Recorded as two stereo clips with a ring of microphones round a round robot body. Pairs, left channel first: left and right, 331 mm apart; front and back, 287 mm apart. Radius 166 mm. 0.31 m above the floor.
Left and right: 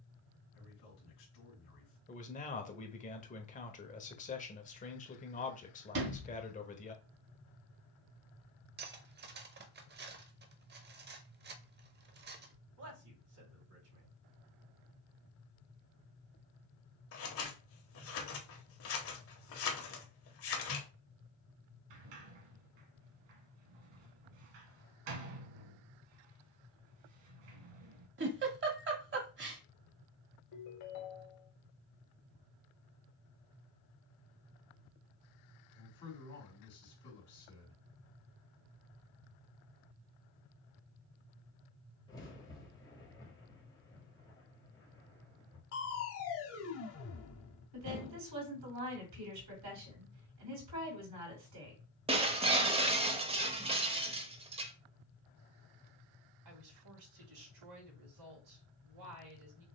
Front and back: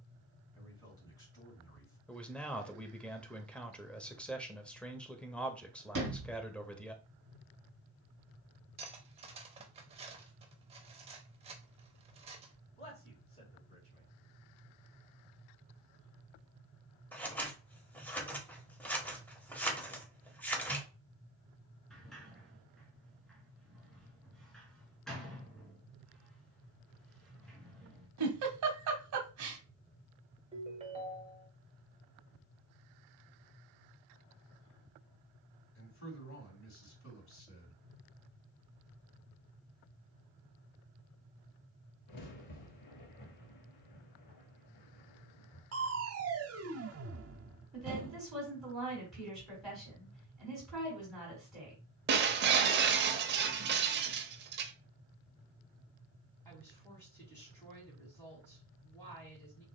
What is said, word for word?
It was now that we began to encounter a succession of strange-looking objects lying scattered over the... "Bless you," said the bridge mate. And further on, Missus Phillips said, But then, this wasn't the line of Peter's profession, and his pride was not at stake. I was forced to destroy the results. Why it is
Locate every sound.
0.6 s a man speaking: 75° left, 2.5 m
2.1 s a man speaking: 80° left, 0.9 m
5.9 s a sliding door: 125° right, 3 m
8.8 s cutlery clinking: 125° right, 0.7 m
12.8 s a man speaking: 70° right, 2.5 m
17.1 s scissors: 80° left, 1.3 m
21.9 s a sliding door: 90° right, 1.0 m
28.2 s a giggle: 145° right, 1.0 m
30.5 s a ringtone: 115° left, 1.0 m
35.8 s a man speaking: 35° left, 3 m
42.1 s a crack: 10° left, 1.9 m
45.7 s crushing: 140° left, 0.9 m
47.7 s a woman speaking: 90° right, 4 m
52.1 s breaking glass: 155° right, 0.6 m
56.5 s a woman speaking: 80° right, 3 m